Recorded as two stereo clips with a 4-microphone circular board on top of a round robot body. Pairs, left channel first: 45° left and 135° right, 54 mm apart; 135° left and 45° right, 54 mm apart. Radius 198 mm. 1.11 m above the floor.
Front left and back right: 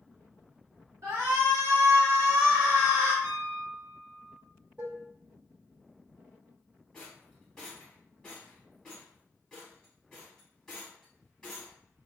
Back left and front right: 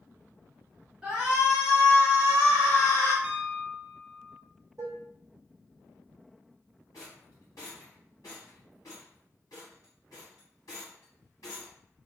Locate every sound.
1.0 s a shout: 115° right, 1.6 m; by 3.1 s 160° right, 1.2 m
3.2 s a piano: 120° right, 0.8 m
4.8 s dishes clattering: 75° right, 0.5 m
6.9 s a rattle: 130° left, 0.7 m